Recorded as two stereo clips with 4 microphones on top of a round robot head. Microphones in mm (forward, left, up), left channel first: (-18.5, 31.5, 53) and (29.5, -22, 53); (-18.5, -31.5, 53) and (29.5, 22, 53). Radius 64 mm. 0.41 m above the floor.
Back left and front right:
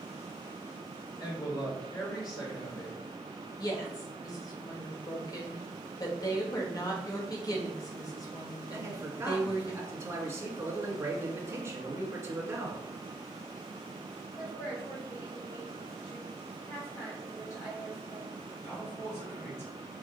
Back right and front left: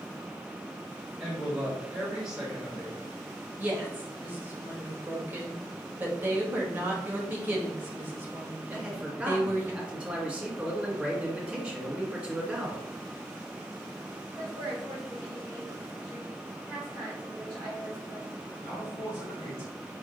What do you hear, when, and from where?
1.2 s a woman speaking: 125° left, 2.5 m
3.6 s a woman speaking: 110° left, 1.5 m
8.7 s a man speaking: 25° right, 1.7 m
14.4 s a woman speaking: 135° left, 2 m
18.6 s a man speaking: straight behind, 2 m